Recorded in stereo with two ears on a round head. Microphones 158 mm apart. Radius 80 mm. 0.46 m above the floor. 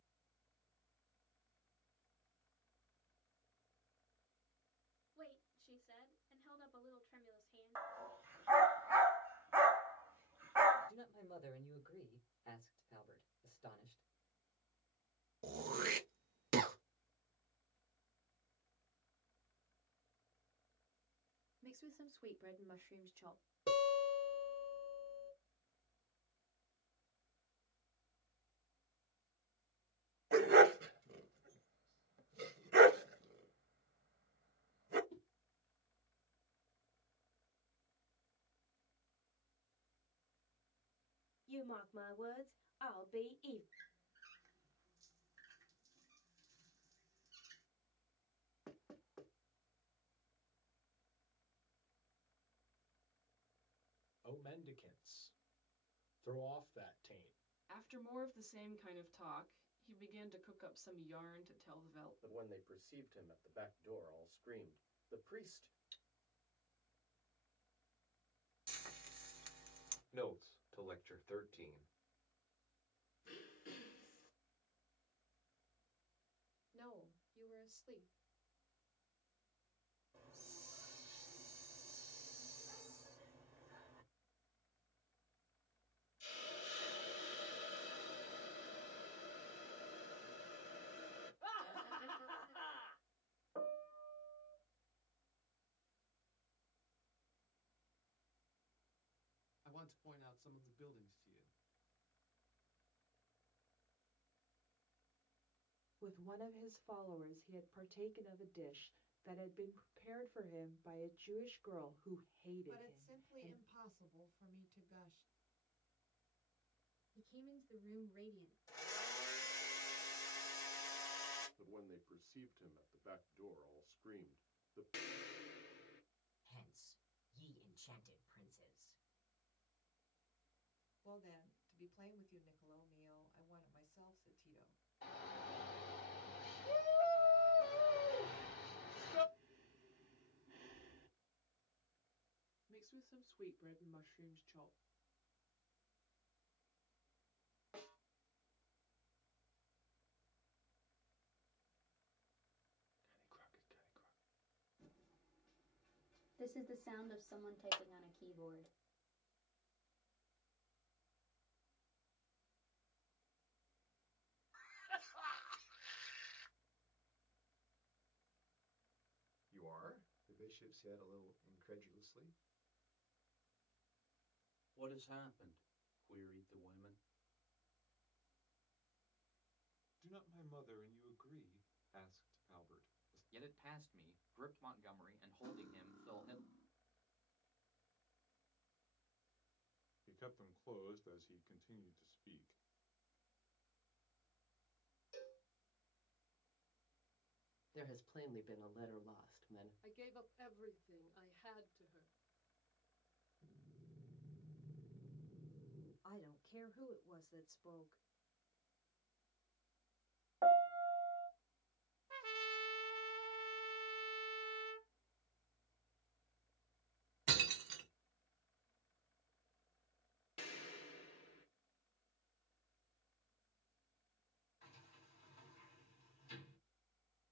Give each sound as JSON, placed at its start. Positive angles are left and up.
{"t": 5.2, "sound": "a woman speaking", "side_deg": 5, "distance_m": 1.1}
{"t": 7.8, "sound": "a dog barking", "side_deg": -10, "distance_m": 0.6}
{"t": 10.9, "sound": "a man speaking", "side_deg": 30, "distance_m": 1.4}
{"t": 15.4, "sound": "throat clearing", "side_deg": -50, "distance_m": 0.6}
{"t": 21.6, "sound": "a woman speaking", "side_deg": -15, "distance_m": 0.7}
{"t": 23.7, "sound": "a guitar", "side_deg": 30, "distance_m": 1.3}
{"t": 30.3, "sound": "a dog barking", "side_deg": -60, "distance_m": 0.8}
{"t": 35.1, "sound": "a whoosh", "side_deg": 35, "distance_m": 1.3}
{"t": 41.5, "sound": "a woman speaking", "side_deg": 35, "distance_m": 1.1}
{"t": 43.7, "sound": "a squeak", "side_deg": -20, "distance_m": 0.5}
{"t": 48.7, "sound": "knocking", "side_deg": 0, "distance_m": 0.8}
{"t": 54.2, "sound": "a man speaking", "side_deg": 30, "distance_m": 1.2}
{"t": 57.7, "sound": "a woman speaking", "side_deg": 0, "distance_m": 1.3}
{"t": 62.2, "sound": "a man speaking", "side_deg": -15, "distance_m": 1.4}
{"t": 65.9, "sound": "cutlery clinking", "side_deg": -10, "distance_m": 1.0}
{"t": 68.7, "sound": "frying", "side_deg": -30, "distance_m": 1.5}
{"t": 70.1, "sound": "a man speaking", "side_deg": 10, "distance_m": 1.4}
{"t": 73.2, "sound": "throat clearing", "side_deg": 50, "distance_m": 0.7}
{"t": 76.7, "sound": "a woman speaking", "side_deg": -5, "distance_m": 1.5}
{"t": 80.1, "sound": "a hiss", "side_deg": -15, "distance_m": 1.0}
{"t": 86.2, "sound": "a hiss", "side_deg": 40, "distance_m": 1.1}
{"t": 91.4, "sound": "laughter", "side_deg": 15, "distance_m": 1.6}
{"t": 93.5, "sound": "a piano", "side_deg": -15, "distance_m": 1.4}
{"t": 99.7, "sound": "a man speaking", "side_deg": 40, "distance_m": 1.7}
{"t": 106.0, "sound": "a woman speaking", "side_deg": -10, "distance_m": 1.1}
{"t": 112.7, "sound": "a woman speaking", "side_deg": -45, "distance_m": 1.4}
{"t": 117.2, "sound": "a woman speaking", "side_deg": -10, "distance_m": 1.8}
{"t": 118.7, "sound": "a blender", "side_deg": 20, "distance_m": 1.0}
{"t": 121.6, "sound": "a man speaking", "side_deg": -15, "distance_m": 0.8}
{"t": 124.9, "sound": "an explosion", "side_deg": 60, "distance_m": 0.7}
{"t": 126.5, "sound": "a woman speaking", "side_deg": 20, "distance_m": 1.7}
{"t": 131.0, "sound": "a woman speaking", "side_deg": 40, "distance_m": 1.7}
{"t": 135.0, "sound": "a shout", "side_deg": 45, "distance_m": 1.3}
{"t": 138.2, "sound": "breathing", "side_deg": -80, "distance_m": 0.9}
{"t": 142.7, "sound": "a woman speaking", "side_deg": 15, "distance_m": 1.5}
{"t": 147.7, "sound": "a snare drum", "side_deg": -5, "distance_m": 0.9}
{"t": 153.0, "sound": "whispering", "side_deg": 0, "distance_m": 1.2}
{"t": 154.8, "sound": "typing on a keyboard", "side_deg": 5, "distance_m": 1.4}
{"t": 157.7, "sound": "a clap", "side_deg": 25, "distance_m": 1.2}
{"t": 164.5, "sound": "a cough", "side_deg": 5, "distance_m": 0.8}
{"t": 169.5, "sound": "a man speaking", "side_deg": -10, "distance_m": 1.8}
{"t": 174.8, "sound": "a man speaking", "side_deg": 35, "distance_m": 1.7}
{"t": 180.0, "sound": "a man speaking", "side_deg": 0, "distance_m": 1.4}
{"t": 183.3, "sound": "a man speaking", "side_deg": -10, "distance_m": 1.0}
{"t": 185.4, "sound": "cutlery clinking", "side_deg": 15, "distance_m": 1.3}
{"t": 190.1, "sound": "a man speaking", "side_deg": 20, "distance_m": 0.7}
{"t": 195.1, "sound": "a cowbell", "side_deg": 25, "distance_m": 1.6}
{"t": 197.7, "sound": "a woman speaking", "side_deg": 30, "distance_m": 1.0}
{"t": 199.8, "sound": "a woman speaking", "side_deg": 10, "distance_m": 1.3}
{"t": 203.4, "sound": "breathing", "side_deg": -20, "distance_m": 0.6}
{"t": 206.0, "sound": "a woman speaking", "side_deg": 20, "distance_m": 0.7}
{"t": 210.4, "sound": "a piano", "side_deg": -25, "distance_m": 0.6}
{"t": 212.1, "sound": "a trumpet", "side_deg": -30, "distance_m": 1.0}
{"t": 217.3, "sound": "breaking glass", "side_deg": -70, "distance_m": 0.7}
{"t": 220.4, "sound": "an explosion", "side_deg": 35, "distance_m": 1.2}
{"t": 224.6, "sound": "a sliding door", "side_deg": 40, "distance_m": 1.6}